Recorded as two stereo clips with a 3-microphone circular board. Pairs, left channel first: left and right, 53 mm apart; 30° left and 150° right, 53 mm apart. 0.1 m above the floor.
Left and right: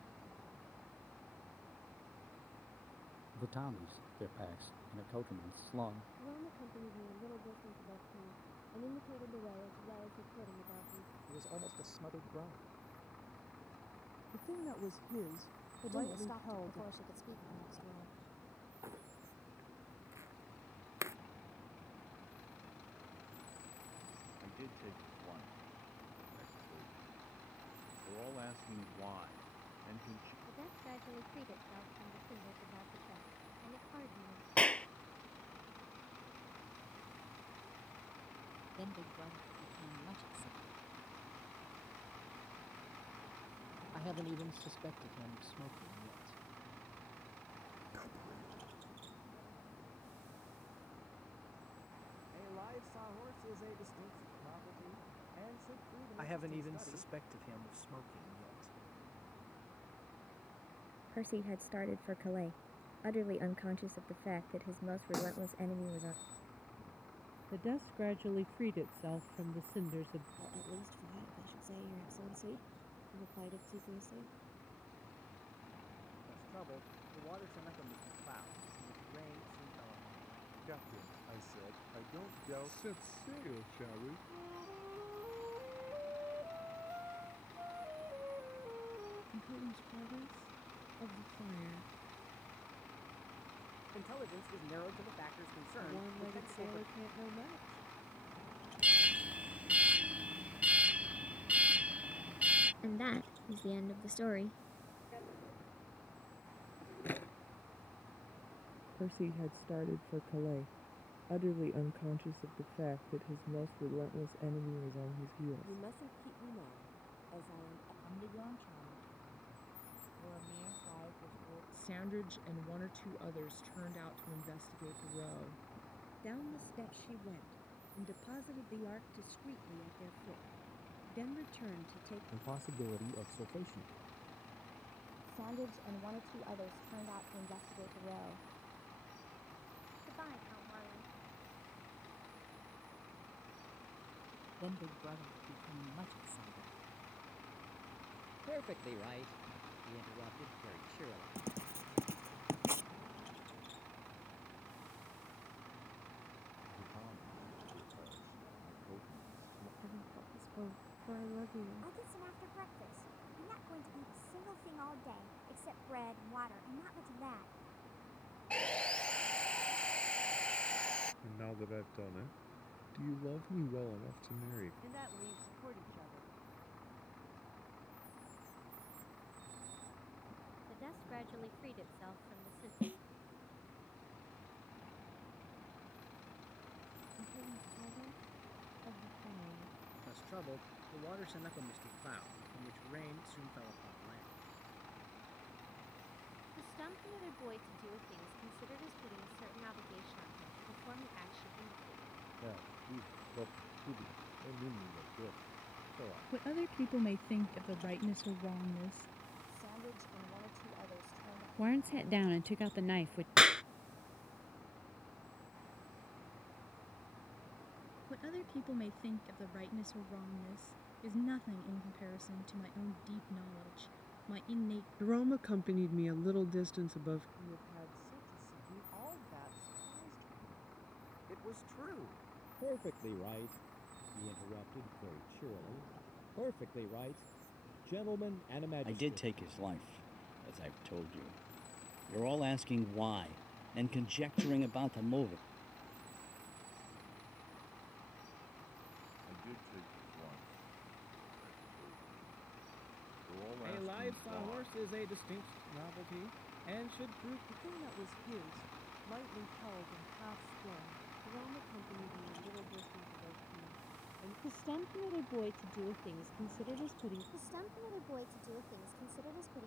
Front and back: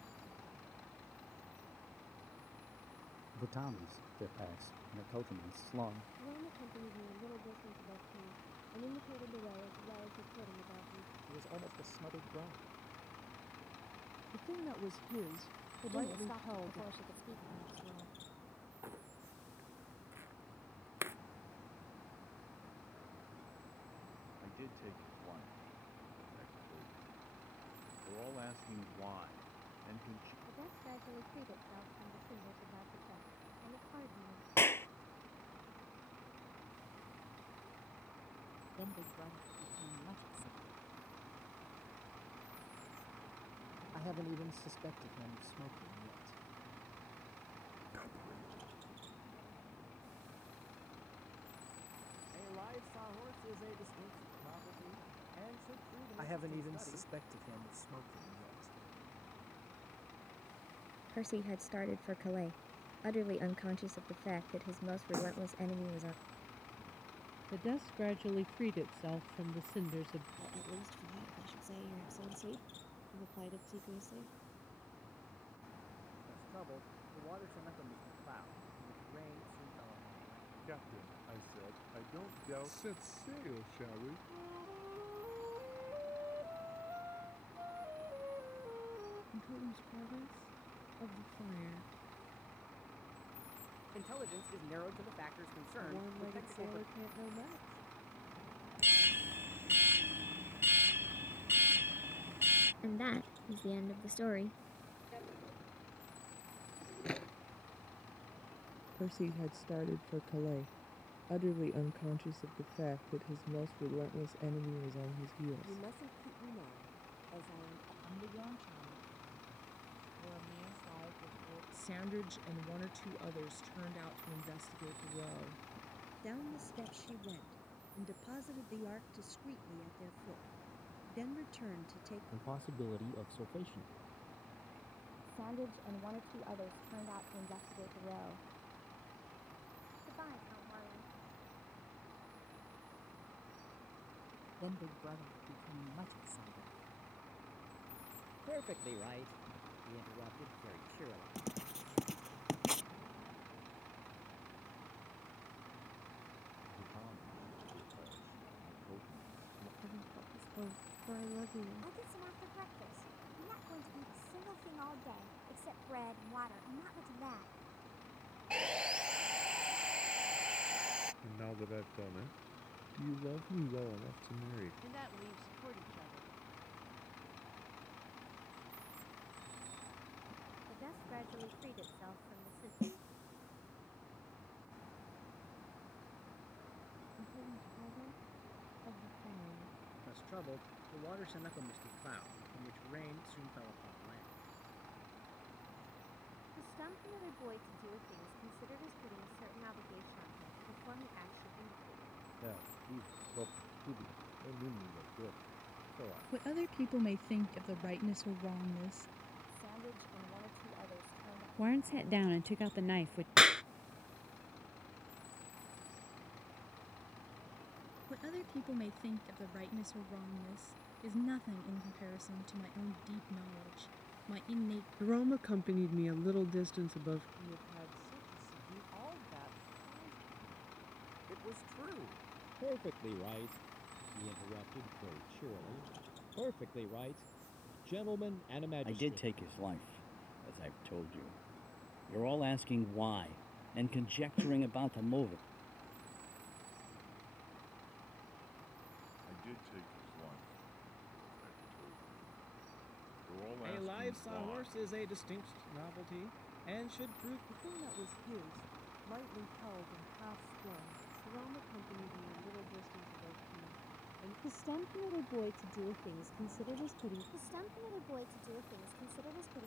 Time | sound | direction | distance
3.4 | a man speaking | 145° right | ?
6.2 | a woman speaking | 35° left | ?
11.3 | a man speaking | 170° right | ?
14.3 | a woman speaking | 110° left | ?
15.8 | a woman speaking | 85° left | ?
18.8 | crumpling | 110° right | ?
24.4 | a man speaking | 120° right | ?
30.5 | a woman speaking | 165° right | ?
34.6 | a clap | 30° left | ?
38.8 | a woman speaking | 5° right | ?
43.9 | a man speaking | 155° right | ?
47.9 | whispering | 105° right | ?
52.3 | a man speaking | 110° right | ?
56.2 | a man speaking | 160° right | ?
61.1 | a woman speaking | 75° right | ?
65.1 | a snare drum | straight behind | ?
67.5 | a woman speaking | 75° right | ?
70.4 | a woman speaking | 65° right | ?
76.3 | a man speaking | 160° left | ?
80.7 | a man speaking | 90° right | ?
82.6 | a man speaking | 135° left | ?
84.3 | a flute | 125° right | ?
89.3 | a woman speaking | 50° left | ?
93.9 | a man speaking | 115° left | ?
95.8 | a woman speaking | straight behind | ?
98.8 | an alarm | 145° right | ?
102.8 | a woman speaking | 50° left | ?
105.1 | a drawer | 90° left | ?
109.0 | a woman speaking | 55° right | ?
115.6 | a woman speaking | 50° left | ?
118.0 | a woman speaking | 135° left | ?
121.7 | a woman speaking | 115° left | ?
126.2 | a woman speaking | 135° left | ?
132.3 | a man speaking | 90° left | ?
135.2 | a woman speaking | 95° right | ?
140.1 | a woman speaking | 160° right | ?
144.6 | a woman speaking | 135° right | ?
148.5 | a man speaking | 155° right | ?
151.3 | writing | 70° right | ?
156.7 | a man speaking | 115° right | ?
159.8 | a woman speaking | 110° right | ?
161.8 | a woman speaking | 130° right | ?
168.5 | sawing | 150° left | ?
171.2 | a man speaking | 50° left | ?
174.8 | a woman speaking | 55° right | ?
180.7 | a woman speaking | 170° left | ?
182.8 | a snare drum | 145° right | ?
187.2 | a woman speaking | 85° right | ?
190.1 | a man speaking | 10° right | ?
196.6 | a woman speaking | straight behind | ?
202.4 | a man speaking | 95° right | ?
206.3 | a woman speaking | 140° left | ?
209.5 | a woman speaking | 100° right | ?
211.6 | a woman speaking | 130° right | ?
213.4 | a clap | 115° right | ?
218.1 | a woman speaking | 135° left | ?
225.0 | a woman speaking | 125° right | ?
227.4 | a woman speaking | 65° right | ?
228.9 | a woman speaking | 100° right | ?
231.3 | a man speaking | 165° left | ?
232.6 | a man speaking | 100° left | ?
238.8 | a man speaking | 15° right | ?
244.4 | a snare drum | straight behind | ?
249.3 | a man speaking | 65° right | ?
253.6 | a man speaking | 85° right | ?
257.5 | a woman speaking | 175° left | ?
261.2 | a woman speaking | 55° right | ?
264.4 | a woman speaking | 25° left | ?
267.3 | a woman speaking | 115° right | ?